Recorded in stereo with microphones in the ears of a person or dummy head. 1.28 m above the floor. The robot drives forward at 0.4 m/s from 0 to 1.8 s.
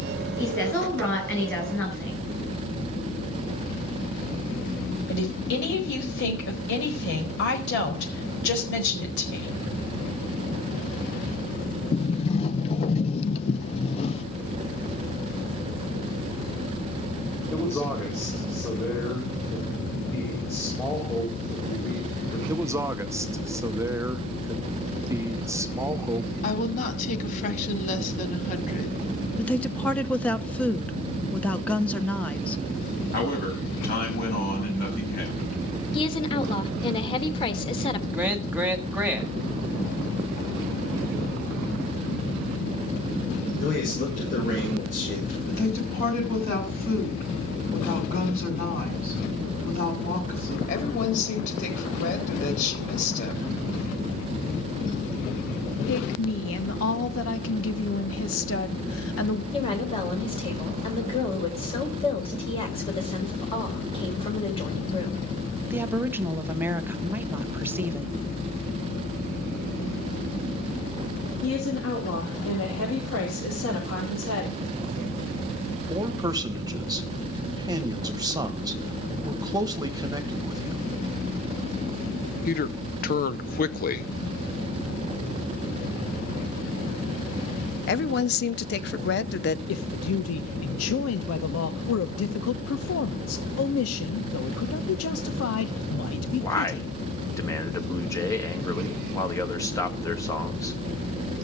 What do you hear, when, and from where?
0.4 s a woman speaking: 15° left (ahead or behind), 9 m; by 2.3 s 10° left (ahead or behind), 9.5 m
5.1 s a woman speaking: 65° left (ahead or behind), 5 m
11.9 s a sliding door: 30° left (ahead or behind), 0.5 m
17.5 s a man speaking: 10° left (ahead or behind), 4 m
22.5 s a man speaking: 15° right (ahead or behind), 0.8 m
26.4 s a woman speaking: 45° left (ahead or behind), 2.5 m
29.4 s a woman speaking: 5° left (ahead or behind), 0.9 m
33.1 s a man speaking: 50° left (ahead or behind), 7.5 m
35.9 s a woman speaking: 30° left (ahead or behind), 1.6 m
38.1 s a man speaking: 10° right (ahead or behind), 2 m
43.6 s a man speaking: 45° left (ahead or behind), 5.5 m
45.5 s a woman speaking: 45° left (ahead or behind), 9.5 m
50.7 s a woman speaking: 60° left (ahead or behind), 4 m
55.9 s a woman speaking: 75° left (ahead or behind), 2 m
59.5 s a woman speaking: 30° left (ahead or behind), 4 m
65.7 s a woman speaking: 10° right (ahead or behind), 1.3 m
71.4 s a woman speaking: 75° left (ahead or behind), 4 m
75.9 s a man speaking: 15° right (ahead or behind), 1.6 m
82.5 s a man speaking: 45° left (ahead or behind), 0.7 m
87.9 s a woman speaking: 55° left (ahead or behind), 0.7 m
89.7 s a man speaking: 85° left, 0.8 m
96.4 s a man speaking: 15° left (ahead or behind), 1.6 m